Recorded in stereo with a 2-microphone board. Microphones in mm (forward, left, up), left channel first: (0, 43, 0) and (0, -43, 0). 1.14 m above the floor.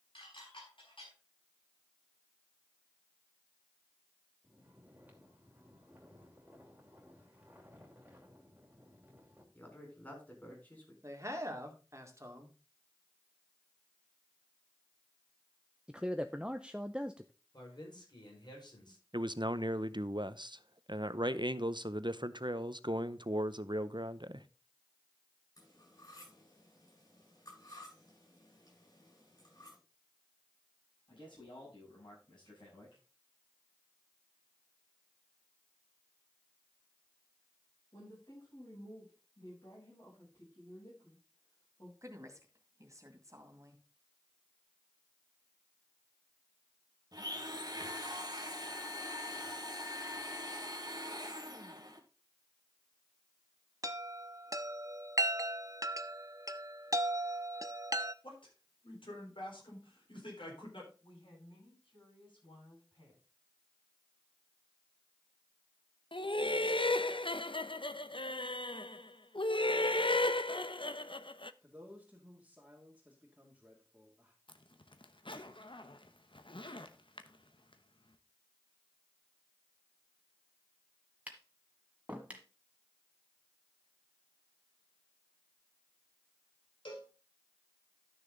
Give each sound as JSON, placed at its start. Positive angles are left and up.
{"t": 0.1, "sound": "dishes clattering", "side_deg": 85, "distance_m": 5.5}
{"t": 4.4, "sound": "snoring", "side_deg": -20, "distance_m": 2.5}
{"t": 9.6, "sound": "a man speaking", "side_deg": 20, "distance_m": 4.5}
{"t": 11.0, "sound": "a man speaking", "side_deg": -35, "distance_m": 2.5}
{"t": 15.9, "sound": "a man speaking", "side_deg": -10, "distance_m": 0.5}
{"t": 17.5, "sound": "a man speaking", "side_deg": 60, "distance_m": 5.0}
{"t": 19.1, "sound": "a man speaking", "side_deg": -65, "distance_m": 0.6}
{"t": 25.6, "sound": "cutlery clinking", "side_deg": 50, "distance_m": 10.0}
{"t": 31.1, "sound": "a man speaking", "side_deg": 70, "distance_m": 7.5}
{"t": 37.9, "sound": "a woman speaking", "side_deg": 55, "distance_m": 8.0}
{"t": 42.0, "sound": "a woman speaking", "side_deg": -35, "distance_m": 2.0}
{"t": 47.1, "sound": "a blender", "side_deg": -50, "distance_m": 1.7}
{"t": 53.8, "sound": "a chime", "side_deg": -40, "distance_m": 0.7}
{"t": 58.2, "sound": "a man speaking", "side_deg": 85, "distance_m": 4.0}
{"t": 61.0, "sound": "a woman speaking", "side_deg": 75, "distance_m": 10.0}
{"t": 66.1, "sound": "laughter", "side_deg": 85, "distance_m": 0.7}
{"t": 71.6, "sound": "a man speaking", "side_deg": -15, "distance_m": 2.5}
{"t": 74.5, "sound": "a zipper", "side_deg": 75, "distance_m": 0.9}
{"t": 81.3, "sound": "tapping", "side_deg": -15, "distance_m": 1.5}
{"t": 86.8, "sound": "a cowbell", "side_deg": 80, "distance_m": 3.0}